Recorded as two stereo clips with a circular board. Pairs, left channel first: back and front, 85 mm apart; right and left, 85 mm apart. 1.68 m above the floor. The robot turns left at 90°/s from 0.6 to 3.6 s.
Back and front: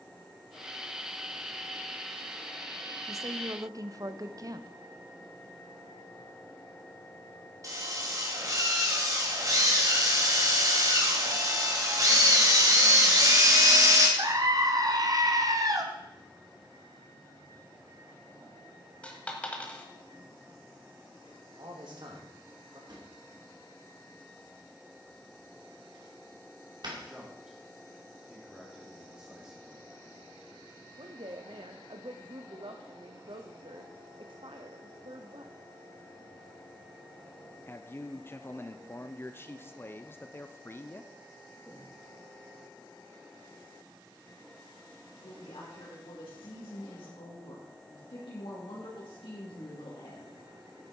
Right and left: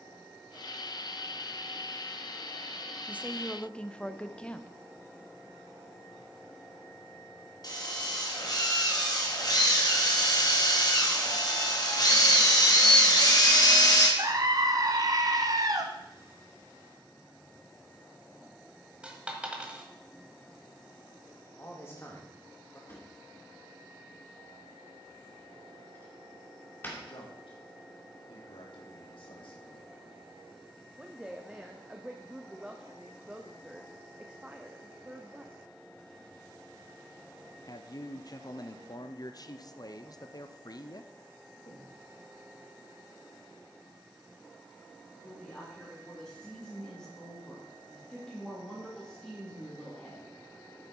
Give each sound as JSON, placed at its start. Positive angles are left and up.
{"t": 3.1, "sound": "a woman speaking", "azimuth_deg": 30, "distance_m": 0.7}
{"t": 7.6, "sound": "a drill", "azimuth_deg": -50, "distance_m": 2.0}
{"t": 14.2, "sound": "a scream", "azimuth_deg": 45, "distance_m": 1.0}
{"t": 19.0, "sound": "a dropped coin", "azimuth_deg": 135, "distance_m": 1.5}
{"t": 21.6, "sound": "a man speaking", "azimuth_deg": -30, "distance_m": 2.5}
{"t": 22.9, "sound": "a drawer", "azimuth_deg": -25, "distance_m": 2.5}
{"t": 27.1, "sound": "a man speaking", "azimuth_deg": -85, "distance_m": 3.5}
{"t": 31.0, "sound": "a woman speaking", "azimuth_deg": 10, "distance_m": 0.7}
{"t": 37.7, "sound": "a man speaking", "azimuth_deg": -120, "distance_m": 0.6}
{"t": 41.5, "sound": "a crack", "azimuth_deg": -85, "distance_m": 4.0}
{"t": 45.1, "sound": "a woman speaking", "azimuth_deg": -170, "distance_m": 3.0}